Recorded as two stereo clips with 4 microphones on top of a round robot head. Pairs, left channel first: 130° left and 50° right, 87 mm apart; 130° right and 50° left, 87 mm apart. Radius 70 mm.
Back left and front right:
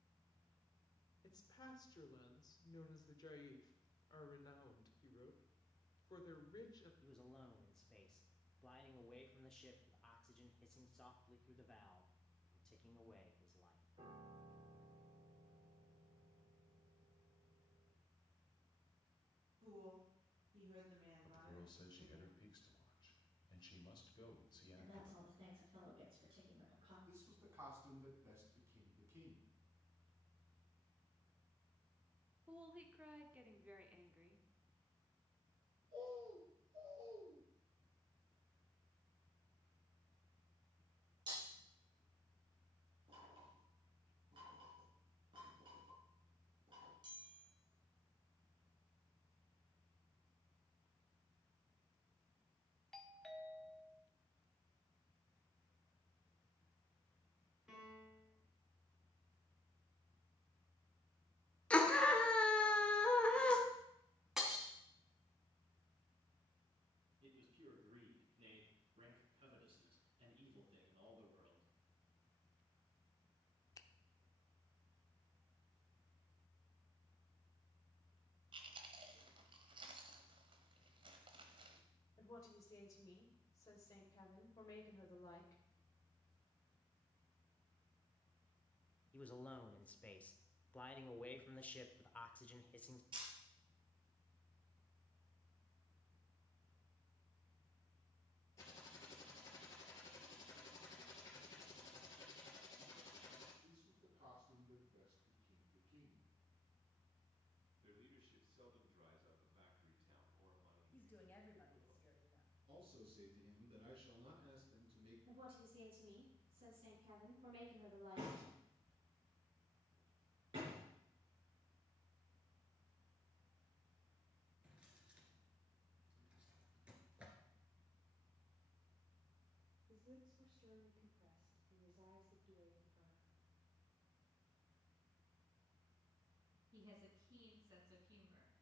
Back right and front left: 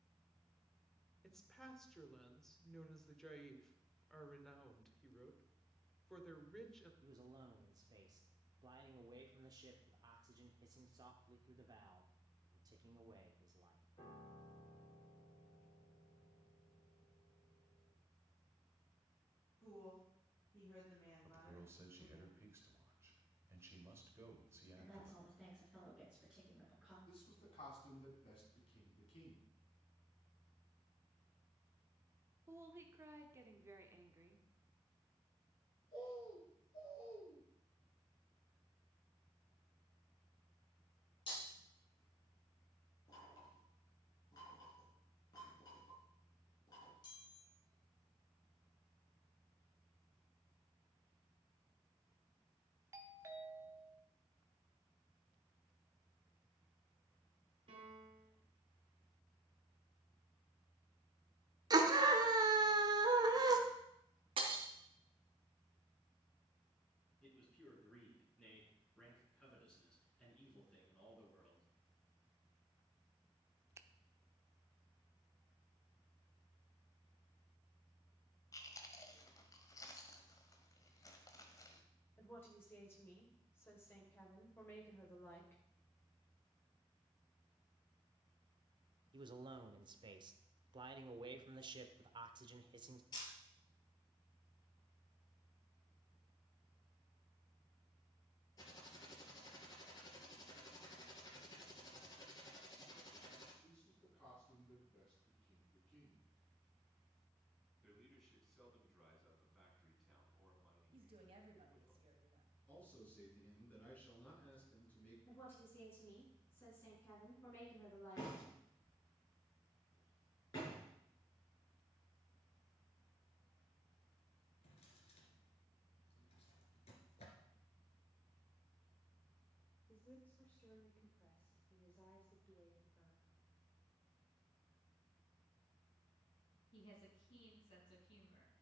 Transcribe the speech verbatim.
Its pasturelands, known as the Jaif, are renowned, he wrote, for their rich... He was alone in space, gliding away from the ship with oxygen hissing softly through the valve and ticking away his life. Fool, he heard the man mutter. The girl says she had her pigs to watch, and she must go and see Anna. And that's all the thanks a fellow gets for taking her costume. This was the costume that best became the king. Fool, he cried, getting very angry. Oh, oh. It was pure greed, nay, rank covetousness, an evil thing in all the world. And what do you say to me, says Saint Kevin, for making her the like? He was alone in space, gliding away from the ship with oxygen hissing... This was the costume that best became the king. Their leadership seldom drives out the factory town or upon a... He's doing everybody a scary job. Also say to him that I shall not ask them to make... And what do you say to me, says Saint Kevin, for making her the like? His lips were sternly compressed, and his eyes looked away from her. He has a keen sense of humor,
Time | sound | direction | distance
1.2 | a woman speaking | 150° left | 1.8 m
7.0 | a man speaking | 45° left | 1.0 m
14.0 | a piano | 80° right | 6 m
19.6 | a woman speaking | 65° right | 5.5 m
21.2 | a man speaking | 110° left | 2.5 m
24.8 | a woman speaking | 45° right | 6.5 m
27.1 | a man speaking | 110° right | 5 m
32.5 | a woman speaking | 10° left | 1.6 m
35.9 | a bird | 80° right | 7 m
41.3 | breaking glass | 90° right | 5 m
43.1 | knocking | 80° right | 5 m
47.0 | a chime | 90° right | 4 m
52.9 | a doorbell | 45° left | 1.4 m
57.7 | a piano | 30° left | 3.5 m
61.7 | a scream | 55° left | 1.9 m
64.4 | breaking glass | 30° left | 3 m
67.2 | a man speaking | 50° right | 6 m
73.8 | a finger snap | 100° left | 0.8 m
78.5 | chewing | 75° right | 1.3 m
82.2 | a woman speaking | 170° left | 2.5 m
89.1 | a man speaking | 55° left | 1.2 m
93.1 | a camera shutter | 85° right | 3 m
98.6 | typing on a keyboard | straight behind | 3 m
103.6 | a man speaking | 45° right | 7 m
107.8 | a man speaking | 40° right | 4.5 m
110.9 | a woman speaking | 60° left | 3 m
112.7 | a man speaking | 55° right | 5.5 m
115.3 | a woman speaking | 65° right | 6.5 m
118.2 | a door slam | 80° right | 6.5 m
124.6 | a drawer | 130° right | 2.5 m
129.9 | a woman speaking | 60° right | 1.7 m
136.7 | a woman speaking | 95° right | 5.5 m